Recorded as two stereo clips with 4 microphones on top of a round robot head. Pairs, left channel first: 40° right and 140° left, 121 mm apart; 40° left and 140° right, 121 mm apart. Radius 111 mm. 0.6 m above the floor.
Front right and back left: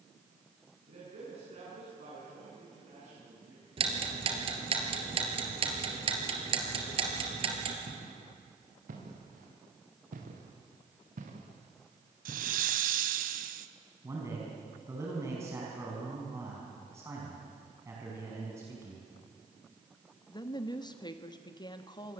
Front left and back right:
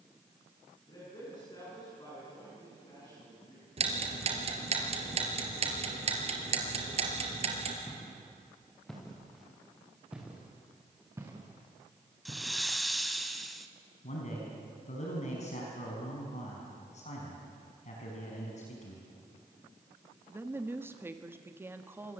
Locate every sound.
0.9 s a man speaking: 100° left, 9 m
3.8 s ticking: 175° right, 3.5 m
7.9 s footsteps: 120° left, 8 m; by 12.5 s 170° left, 5 m
12.2 s a hiss: 130° left, 0.6 m
14.0 s a man speaking: 70° left, 5.5 m
20.3 s a woman speaking: 75° right, 1.5 m